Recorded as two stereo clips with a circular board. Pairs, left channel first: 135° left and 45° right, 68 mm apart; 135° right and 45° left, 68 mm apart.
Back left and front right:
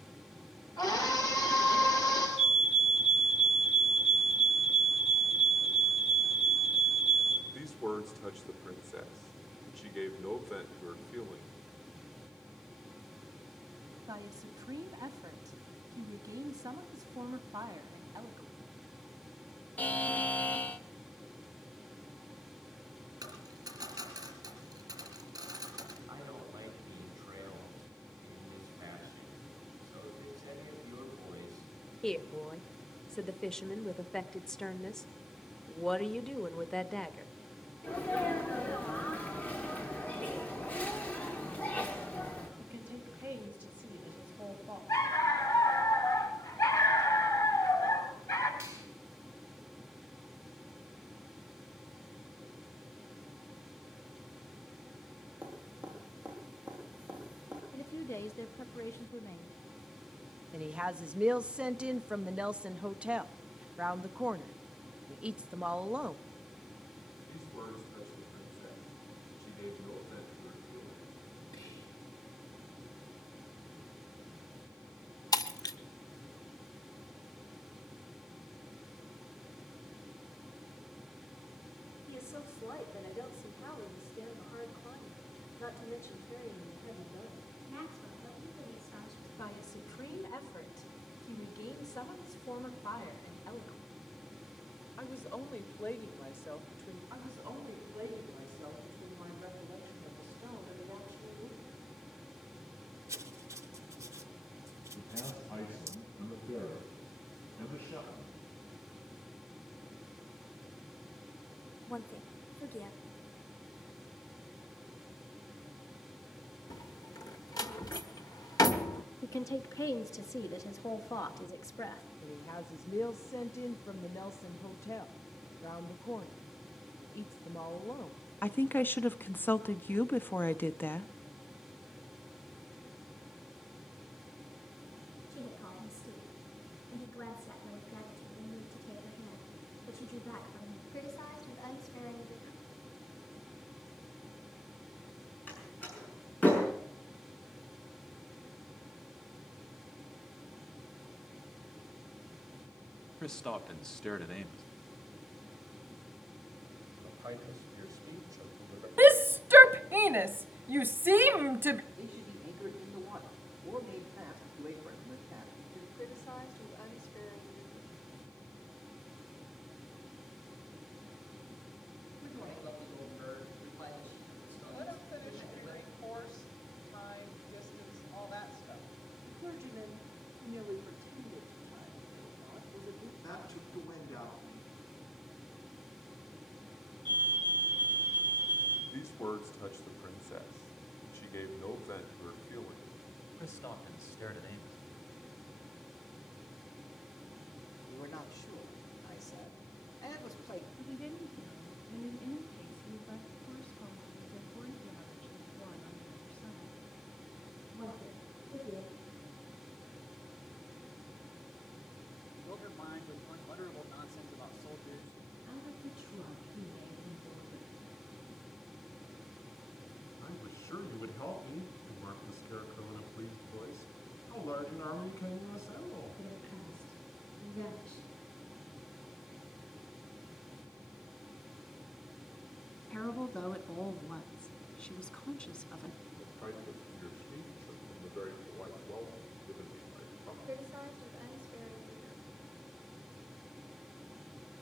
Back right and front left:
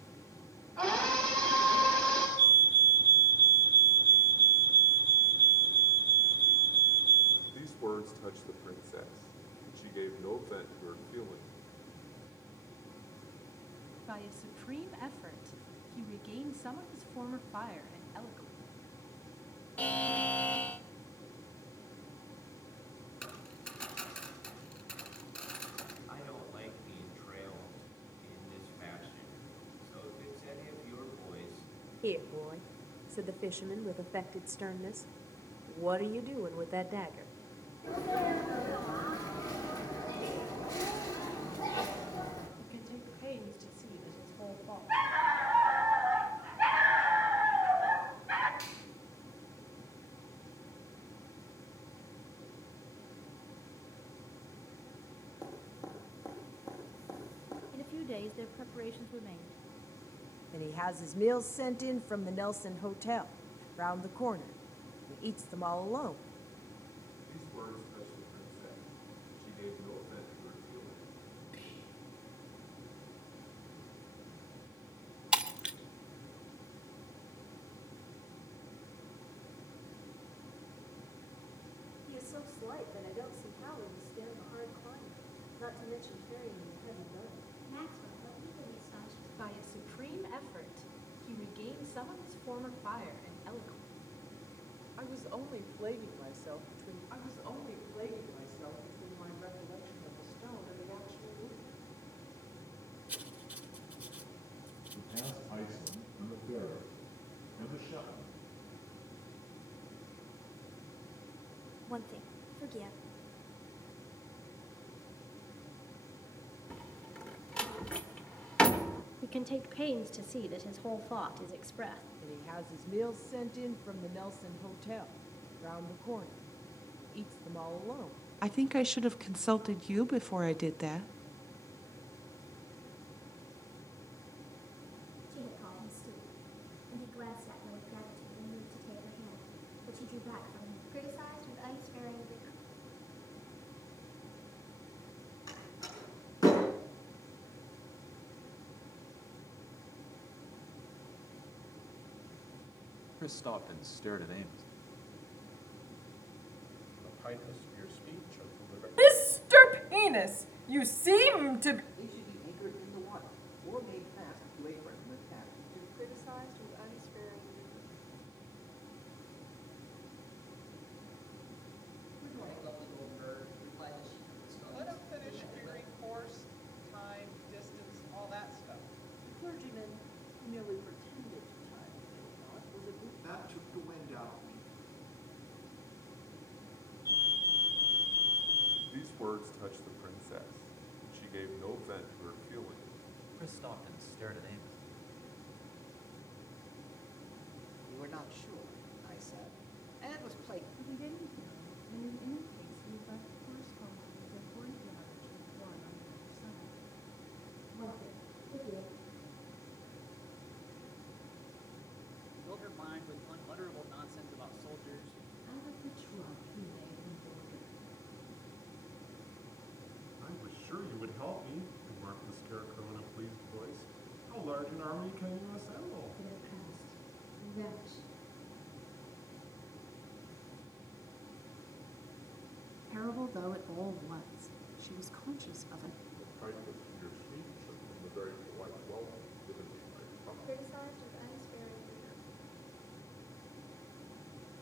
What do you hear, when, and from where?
0.8 s a scream: 150° left, 6.5 m
2.4 s a fire alarm: 135° right, 1.9 m
7.5 s a man speaking: 135° right, 1.9 m
14.1 s a woman speaking: 35° right, 1.0 m
19.8 s a buzzer: 175° left, 0.8 m
23.2 s a dropped coin: 65° right, 3 m
26.1 s a man speaking: 80° right, 5.5 m
32.0 s a woman speaking: 60° left, 0.8 m
37.8 s a sneeze: 160° right, 1.4 m
42.6 s a woman speaking: 110° right, 4.5 m
44.9 s a dog barking: 120° left, 3 m
48.6 s a finger snap: 95° right, 6 m
55.4 s dripping: 110° right, 3 m
57.7 s a woman speaking: 170° left, 0.9 m
60.5 s a woman speaking: 110° right, 0.5 m
67.2 s a man speaking: 175° left, 8.5 m
71.5 s whispering: 160° left, 7.5 m
75.3 s breaking glass: 120° left, 0.8 m
82.1 s a woman speaking: straight behind, 2.5 m
87.7 s a woman speaking: 140° right, 7.5 m
89.4 s a woman speaking: 150° left, 3 m
95.0 s a woman speaking: 85° left, 1.1 m
97.1 s a woman speaking: 105° right, 6.5 m
103.1 s writing: 20° right, 0.6 m
105.0 s a man speaking: 165° right, 4.5 m
111.9 s a woman speaking: 155° left, 0.9 m
116.7 s a door slam: 150° left, 1.3 m
119.2 s a woman speaking: 145° left, 1.5 m
122.2 s a woman speaking: 140° left, 0.6 m
128.4 s a woman speaking: 120° left, 0.6 m
135.3 s a woman speaking: 175° left, 10 m
140.9 s a woman speaking: 155° left, 5 m
145.5 s a door slam: 160° right, 6 m
153.2 s a man speaking: 145° right, 1.1 m
157.0 s a man speaking: 75° right, 3.5 m
159.0 s a shout: straight ahead, 0.5 m
162.0 s a man speaking: 110° right, 2 m
165.9 s a woman speaking: 100° left, 1.6 m
172.2 s a man speaking: 160° right, 9.5 m
174.7 s a woman speaking: 130° left, 4 m
179.2 s a woman speaking: 90° right, 2 m
183.2 s a man speaking: 160° left, 7.5 m
187.1 s a fire alarm: 155° right, 4.5 m
188.9 s a man speaking: 95° left, 1.5 m
193.4 s a man speaking: 100° left, 2.0 m
197.9 s a man speaking: 145° left, 2.5 m
200.8 s a woman speaking: 160° right, 1.6 m
207.7 s a woman speaking: 155° right, 9 m
212.4 s a man speaking: 125° left, 2 m
215.4 s a woman speaking: 120° right, 8 m
220.2 s a man speaking: 105° left, 3.5 m
226.2 s a woman speaking: 150° right, 10 m
232.9 s a woman speaking: 65° left, 1.2 m
236.1 s a man speaking: 170° right, 3 m
240.4 s a woman speaking: 110° right, 4 m